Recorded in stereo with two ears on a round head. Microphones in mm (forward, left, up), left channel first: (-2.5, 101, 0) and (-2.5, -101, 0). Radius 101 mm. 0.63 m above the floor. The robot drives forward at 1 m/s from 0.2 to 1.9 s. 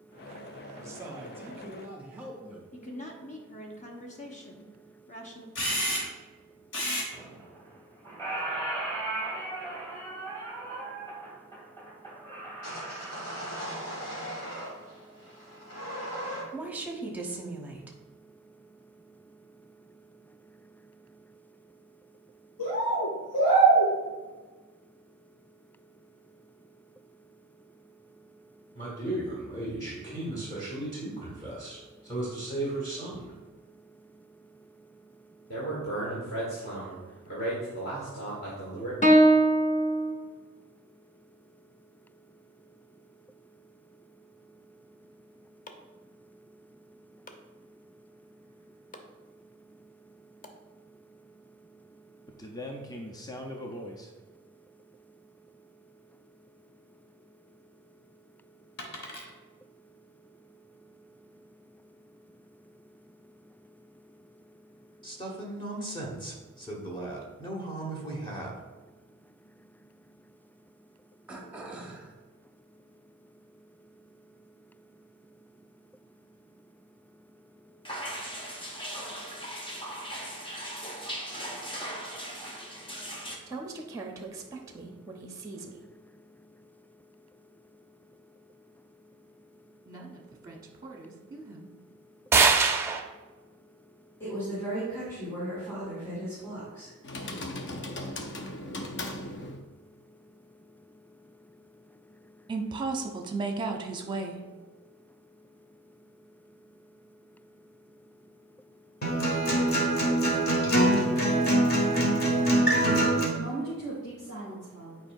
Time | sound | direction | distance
0.8 | a man speaking | 15° right (ahead or behind) | 1.0 m
2.7 | a woman speaking | 30° left (ahead or behind) | 1.1 m
5.5 | a camera shutter | 60° left (ahead or behind) | 1.8 m
7.1 | a squeak | 15° left (ahead or behind) | 2 m
12.6 | sawing | 75° left (ahead or behind) | 2.5 m
16.5 | a woman speaking | 5° right (ahead or behind) | 0.9 m
22.6 | a bird | 75° left (ahead or behind) | 3 m
28.8 | a man speaking | 20° left (ahead or behind) | 2 m
35.5 | a man speaking | 45° left (ahead or behind) | 1.6 m
39.0 | a guitar | 35° left (ahead or behind) | 0.9 m
45.7 | chopping | 35° left (ahead or behind) | 0.6 m
52.3 | a man speaking | 15° left (ahead or behind) | 0.5 m
58.8 | a dropped coin | 80° left | 1.2 m
65.0 | a man speaking | 20° left (ahead or behind) | 1.4 m
71.3 | throat clearing | 5° right (ahead or behind) | 1.1 m
77.8 | dripping | 20° left (ahead or behind) | 1.0 m
83.5 | a woman speaking | 15° right (ahead or behind) | 0.7 m
89.8 | a woman speaking | 15° right (ahead or behind) | 1.0 m
92.3 | a gunshot | 10° right (ahead or behind) | 0.6 m
94.2 | a woman speaking | 10° left (ahead or behind) | 2.5 m
97.0 | typing on a keyboard | 50° left (ahead or behind) | 0.6 m
102.5 | a woman speaking | 20° right (ahead or behind) | 0.8 m
109.0 | a guitar | 45° left (ahead or behind) | 1.6 m
113.4 | a woman speaking | 55° left (ahead or behind) | 2 m